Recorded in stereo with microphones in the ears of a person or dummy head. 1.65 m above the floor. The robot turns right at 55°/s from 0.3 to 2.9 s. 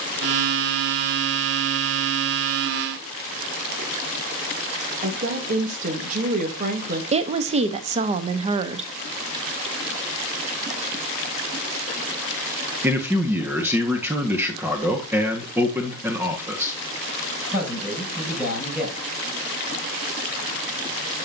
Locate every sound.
5.0 s a woman speaking: 45° right (ahead or behind), 2.5 m
7.1 s a woman speaking: 35° right (ahead or behind), 0.9 m
12.8 s a man speaking: 10° right (ahead or behind), 1.4 m
17.5 s a man speaking: 5° right (ahead or behind), 7.5 m